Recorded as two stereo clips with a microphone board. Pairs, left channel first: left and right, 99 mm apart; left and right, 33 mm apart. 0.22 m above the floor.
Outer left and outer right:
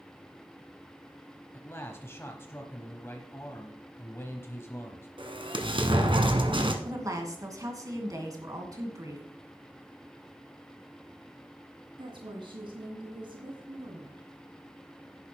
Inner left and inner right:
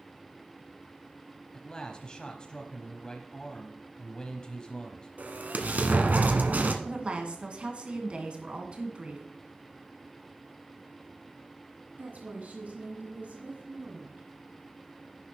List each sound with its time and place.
1.5 s a man speaking: 25° left (ahead or behind), 1.2 m
5.2 s an explosion: 60° right (ahead or behind), 1.4 m
6.8 s a woman speaking: 35° right (ahead or behind), 2.5 m
12.0 s a woman speaking: 50° right (ahead or behind), 1.9 m